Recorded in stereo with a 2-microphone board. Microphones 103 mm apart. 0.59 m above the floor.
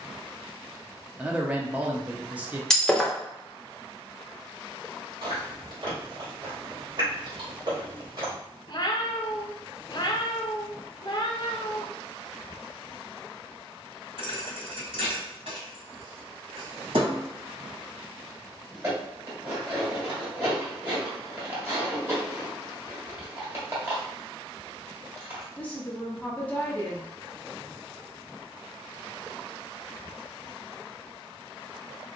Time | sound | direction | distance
1.2 | a man speaking | 15° right (ahead or behind) | 0.7 m
2.7 | breaking glass | 5° left (ahead or behind) | 0.7 m
5.2 | chewing | 45° right (ahead or behind) | 1.8 m
8.7 | a cat meowing | 45° left (ahead or behind) | 0.6 m
14.2 | a thud | 65° right (ahead or behind) | 1.4 m
18.7 | dishes clattering | 20° right (ahead or behind) | 1.6 m
25.6 | a woman speaking | 15° left (ahead or behind) | 0.8 m